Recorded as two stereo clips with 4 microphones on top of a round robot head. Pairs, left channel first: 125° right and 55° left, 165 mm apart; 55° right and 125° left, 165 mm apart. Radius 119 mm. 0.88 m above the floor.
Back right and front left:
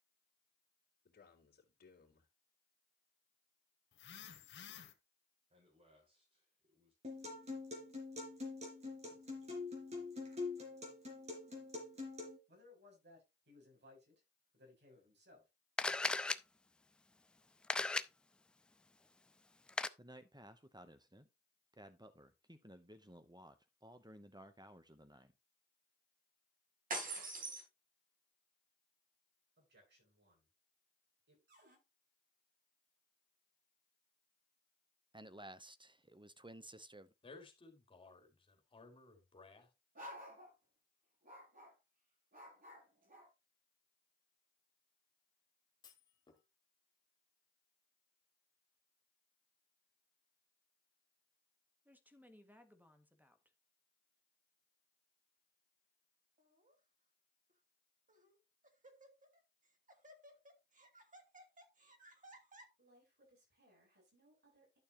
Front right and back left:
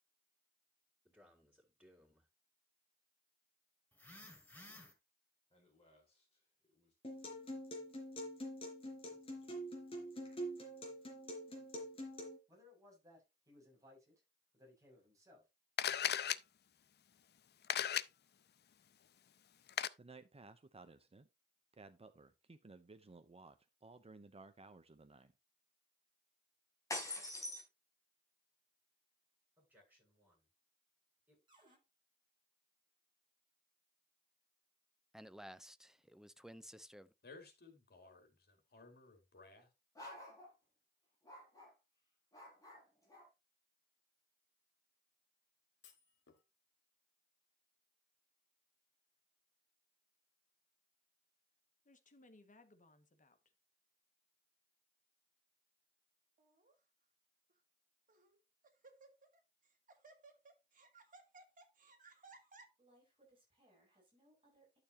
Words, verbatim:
The drums of doom. And at last, it was... Whether it was that he was invited, or that he came of himself. The night passed without incident, Dad Butler keeping a vigilant watch all during the dark hours of the night. Objection one. If... And at last, it was twin sister of... There stood guards in armor of brass. There's too many vagabonds about. Life with this pair has no other...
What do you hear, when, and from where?
1.1 s a man speaking: 150° right, 2.5 m
3.9 s a phone buzzing: 135° right, 1.7 m
5.5 s a man speaking: 10° left, 4.5 m
7.0 s a guitar: 5° left, 3.5 m
12.5 s a man speaking: 55° left, 6.5 m
15.8 s a camera shutter: 40° right, 0.6 m
20.0 s a man speaking: 105° left, 0.8 m
26.9 s breaking glass: 20° left, 3.5 m
29.6 s a man speaking: 45° left, 9 m
31.5 s a cupboard door: 65° left, 8 m
35.1 s a man speaking: 40° left, 0.7 m
37.2 s a man speaking: 70° right, 3.5 m
40.0 s a dog barking: 20° left, 5.5 m
45.8 s a clunk: 60° right, 1.6 m
51.9 s a woman speaking: 25° right, 1.7 m
56.4 s laughter: 90° left, 2.5 m
62.8 s a woman speaking: 70° left, 8 m